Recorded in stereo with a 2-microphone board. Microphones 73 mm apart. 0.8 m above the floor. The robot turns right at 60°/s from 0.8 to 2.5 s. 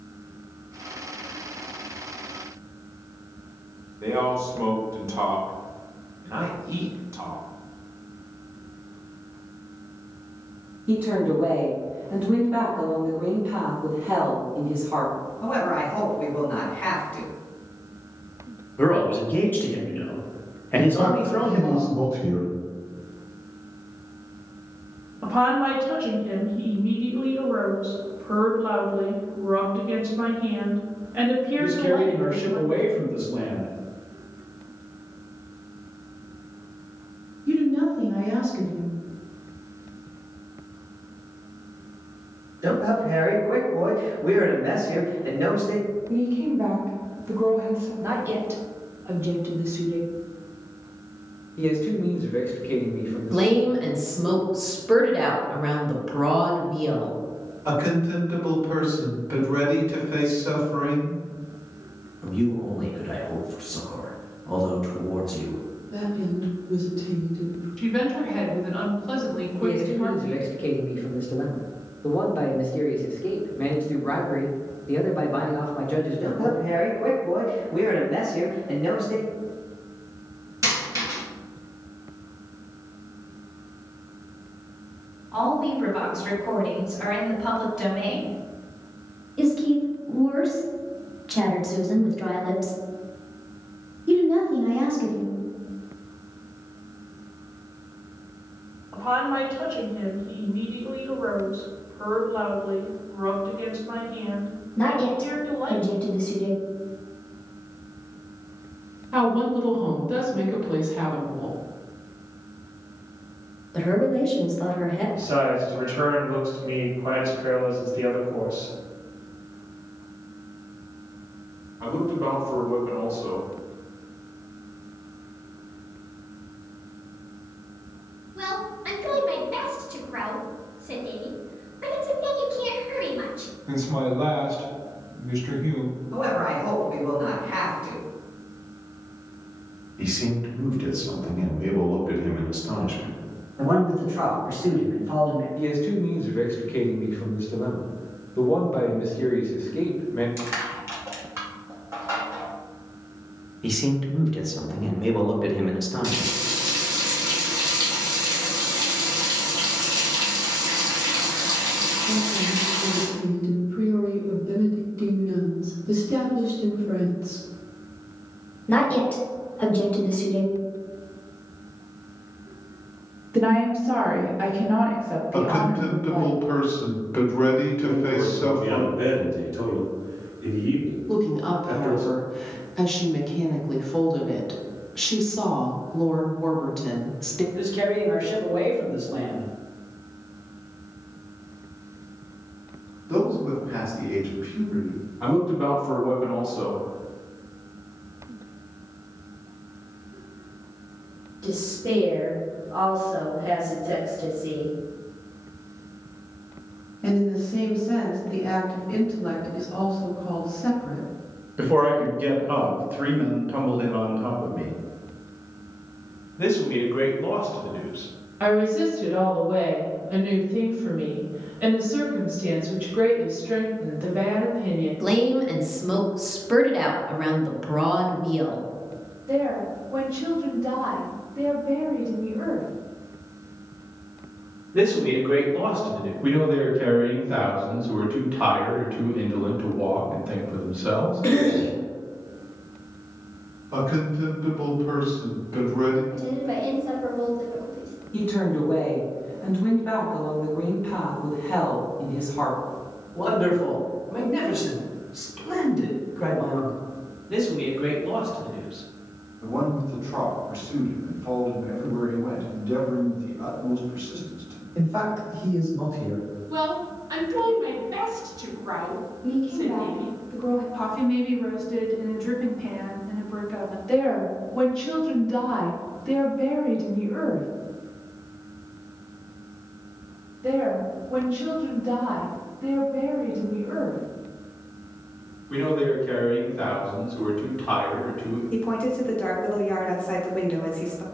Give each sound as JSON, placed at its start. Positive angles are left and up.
{"t": 4.0, "sound": "a man speaking", "side_deg": -40, "distance_m": 0.6}
{"t": 10.9, "sound": "a woman speaking", "side_deg": -35, "distance_m": 1.1}
{"t": 15.4, "sound": "a man speaking", "side_deg": 25, "distance_m": 1.2}
{"t": 18.8, "sound": "a man speaking", "side_deg": 25, "distance_m": 0.6}
{"t": 20.8, "sound": "a man speaking", "side_deg": -65, "distance_m": 1.8}
{"t": 25.2, "sound": "a woman speaking", "side_deg": -30, "distance_m": 0.6}
{"t": 31.6, "sound": "a man speaking", "side_deg": -30, "distance_m": 0.9}
{"t": 37.5, "sound": "a woman speaking", "side_deg": -30, "distance_m": 1.3}
{"t": 42.6, "sound": "a man speaking", "side_deg": -55, "distance_m": 1.9}
{"t": 46.1, "sound": "a woman speaking", "side_deg": -35, "distance_m": 0.7}
{"t": 48.0, "sound": "a woman speaking", "side_deg": -35, "distance_m": 0.6}
{"t": 51.6, "sound": "a man speaking", "side_deg": 30, "distance_m": 0.7}
{"t": 53.3, "sound": "a woman speaking", "side_deg": -5, "distance_m": 0.5}
{"t": 57.6, "sound": "a man speaking", "side_deg": -45, "distance_m": 1.2}
{"t": 62.2, "sound": "a man speaking", "side_deg": 5, "distance_m": 0.8}
{"t": 65.9, "sound": "a woman speaking", "side_deg": -65, "distance_m": 1.7}
{"t": 67.8, "sound": "a woman speaking", "side_deg": 5, "distance_m": 0.8}
{"t": 69.6, "sound": "a man speaking", "side_deg": 25, "distance_m": 0.5}
{"t": 76.2, "sound": "a man speaking", "side_deg": -10, "distance_m": 1.0}
{"t": 80.6, "sound": "a dropped coin", "side_deg": -50, "distance_m": 1.9}
{"t": 85.3, "sound": "a woman speaking", "side_deg": -10, "distance_m": 1.4}
{"t": 89.4, "sound": "a woman speaking", "side_deg": -5, "distance_m": 0.7}
{"t": 94.1, "sound": "a woman speaking", "side_deg": -30, "distance_m": 0.7}
{"t": 98.9, "sound": "a woman speaking", "side_deg": -40, "distance_m": 1.8}
{"t": 104.8, "sound": "a woman speaking", "side_deg": 20, "distance_m": 1.2}
{"t": 109.1, "sound": "a woman speaking", "side_deg": -20, "distance_m": 0.8}
{"t": 113.7, "sound": "a woman speaking", "side_deg": 5, "distance_m": 0.9}
{"t": 115.2, "sound": "a man speaking", "side_deg": -65, "distance_m": 1.7}
{"t": 121.8, "sound": "a man speaking", "side_deg": -40, "distance_m": 1.1}
{"t": 128.3, "sound": "a woman speaking", "side_deg": -25, "distance_m": 1.2}
{"t": 133.7, "sound": "a man speaking", "side_deg": -50, "distance_m": 0.8}
{"t": 136.1, "sound": "a man speaking", "side_deg": -25, "distance_m": 1.6}
{"t": 140.0, "sound": "a man speaking", "side_deg": -25, "distance_m": 1.0}
{"t": 143.6, "sound": "a man speaking", "side_deg": -55, "distance_m": 1.7}
{"t": 145.6, "sound": "a man speaking", "side_deg": 30, "distance_m": 0.6}
{"t": 150.4, "sound": "crushing", "side_deg": -40, "distance_m": 0.7}
{"t": 153.6, "sound": "a man speaking", "side_deg": 0, "distance_m": 0.5}
{"t": 156.0, "sound": "a running tap", "side_deg": -65, "distance_m": 0.8}
{"t": 162.1, "sound": "a woman speaking", "side_deg": -55, "distance_m": 1.5}
{"t": 168.7, "sound": "a woman speaking", "side_deg": 20, "distance_m": 0.7}
{"t": 173.3, "sound": "a woman speaking", "side_deg": -30, "distance_m": 0.9}
{"t": 175.3, "sound": "a man speaking", "side_deg": 30, "distance_m": 0.6}
{"t": 177.8, "sound": "a man speaking", "side_deg": -50, "distance_m": 1.8}
{"t": 181.1, "sound": "a woman speaking", "side_deg": 5, "distance_m": 0.6}
{"t": 187.5, "sound": "a man speaking", "side_deg": -45, "distance_m": 1.3}
{"t": 193.1, "sound": "a man speaking", "side_deg": -40, "distance_m": 1.2}
{"t": 195.2, "sound": "a man speaking", "side_deg": -20, "distance_m": 0.9}
{"t": 201.4, "sound": "a woman speaking", "side_deg": -60, "distance_m": 0.9}
{"t": 207.0, "sound": "a woman speaking", "side_deg": 20, "distance_m": 1.0}
{"t": 211.6, "sound": "a man speaking", "side_deg": -25, "distance_m": 0.5}
{"t": 216.4, "sound": "a man speaking", "side_deg": 35, "distance_m": 0.6}
{"t": 218.4, "sound": "a woman speaking", "side_deg": -25, "distance_m": 0.9}
{"t": 225.0, "sound": "a woman speaking", "side_deg": -5, "distance_m": 0.5}
{"t": 229.3, "sound": "a woman speaking", "side_deg": -55, "distance_m": 1.2}
{"t": 234.7, "sound": "a man speaking", "side_deg": -30, "distance_m": 1.1}
{"t": 236.2, "sound": "a man speaking", "side_deg": -20, "distance_m": 1.0}
{"t": 241.2, "sound": "a cough", "side_deg": 40, "distance_m": 0.6}
{"t": 243.7, "sound": "a man speaking", "side_deg": -70, "distance_m": 1.9}
{"t": 246.1, "sound": "a woman speaking", "side_deg": -55, "distance_m": 1.0}
{"t": 248.1, "sound": "a woman speaking", "side_deg": 25, "distance_m": 1.0}
{"t": 253.2, "sound": "a man speaking", "side_deg": 0, "distance_m": 1.3}
{"t": 257.3, "sound": "a man speaking", "side_deg": -10, "distance_m": 1.0}
{"t": 259.4, "sound": "a man speaking", "side_deg": -45, "distance_m": 1.3}
{"t": 264.8, "sound": "a man speaking", "side_deg": -45, "distance_m": 1.7}
{"t": 266.5, "sound": "a woman speaking", "side_deg": -60, "distance_m": 0.7}
{"t": 269.2, "sound": "a woman speaking", "side_deg": 10, "distance_m": 1.5}
{"t": 270.7, "sound": "a woman speaking", "side_deg": 0, "distance_m": 0.9}
{"t": 273.9, "sound": "a woman speaking", "side_deg": 10, "distance_m": 1.0}
{"t": 280.4, "sound": "a woman speaking", "side_deg": -45, "distance_m": 0.8}
{"t": 285.5, "sound": "a man speaking", "side_deg": 10, "distance_m": 1.5}
{"t": 288.5, "sound": "a woman speaking", "side_deg": 15, "distance_m": 0.6}